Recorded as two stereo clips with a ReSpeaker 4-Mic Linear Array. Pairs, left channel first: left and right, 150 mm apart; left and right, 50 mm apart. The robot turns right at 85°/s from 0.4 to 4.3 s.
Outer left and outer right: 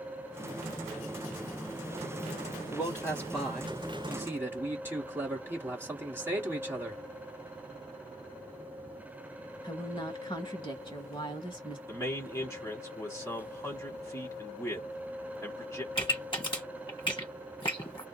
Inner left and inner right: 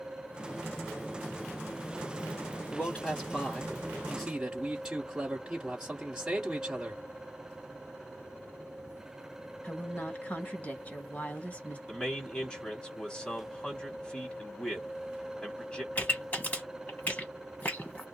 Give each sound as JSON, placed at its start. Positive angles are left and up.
{"t": 2.7, "sound": "a man speaking", "side_deg": 20, "distance_m": 1.0}
{"t": 9.6, "sound": "a woman speaking", "side_deg": 35, "distance_m": 1.7}
{"t": 11.9, "sound": "a man speaking", "side_deg": 20, "distance_m": 1.2}
{"t": 15.9, "sound": "a pop", "side_deg": 35, "distance_m": 1.1}